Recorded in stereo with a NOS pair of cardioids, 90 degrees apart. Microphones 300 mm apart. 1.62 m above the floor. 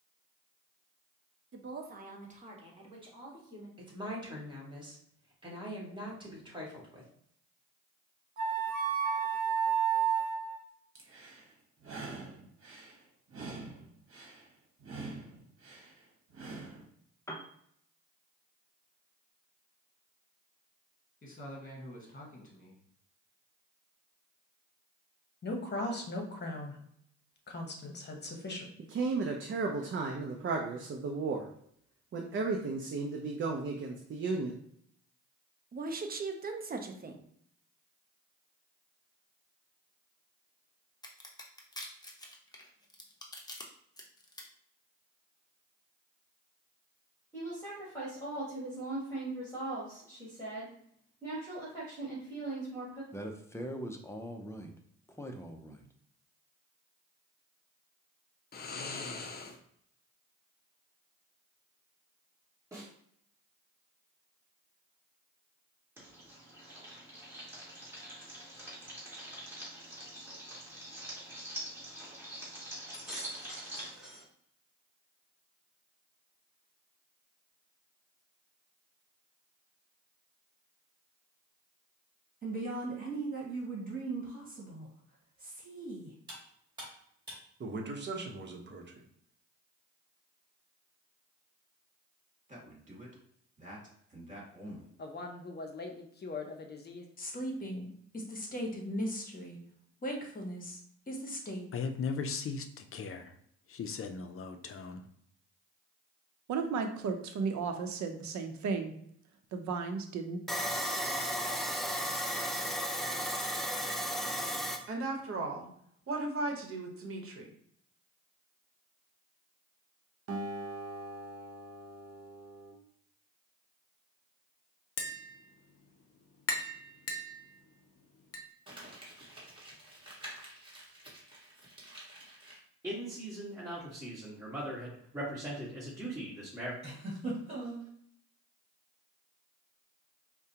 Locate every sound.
1.5 s a woman speaking: 40° right, 0.8 m; by 3.7 s 15° right, 2 m
3.8 s a woman speaking: 15° right, 1.7 m
8.4 s a flute: 70° right, 1.0 m
10.9 s breathing: 50° right, 1.3 m
17.3 s a piano: 10° left, 0.7 m
21.2 s a man speaking: 25° left, 1.5 m
25.4 s a woman speaking: 35° left, 1.1 m
28.8 s a man speaking: 40° right, 0.6 m
35.7 s a woman speaking: 30° right, 0.7 m
41.0 s a crack: 15° left, 0.8 m
47.3 s a woman speaking: 10° left, 1.8 m
53.1 s a man speaking: 10° left, 0.6 m
58.5 s snoring: 35° left, 0.6 m
62.7 s a snare drum: 10° right, 1.6 m
66.0 s frying: 5° right, 2.0 m
72.9 s keys jangling: 5° right, 1.9 m
82.4 s a woman speaking: 30° right, 1.8 m
86.3 s cutlery clinking: 15° right, 2 m
87.6 s a man speaking: 35° right, 1.0 m
92.5 s a man speaking: 25° right, 2 m
95.0 s a man speaking: 35° left, 0.6 m
97.2 s a woman speaking: 30° left, 1.2 m
101.7 s a man speaking: 45° left, 0.6 m
106.5 s a woman speaking: 70° right, 0.8 m
110.5 s sawing: straight ahead, 0.5 m
114.9 s a woman speaking: 45° right, 1.1 m
120.3 s a guitar: 55° right, 1.0 m
125.0 s tapping: 50° left, 0.7 m
128.7 s crumpling: 15° right, 1.5 m
132.8 s a man speaking: 10° right, 1.6 m
136.8 s a giggle: 20° right, 2 m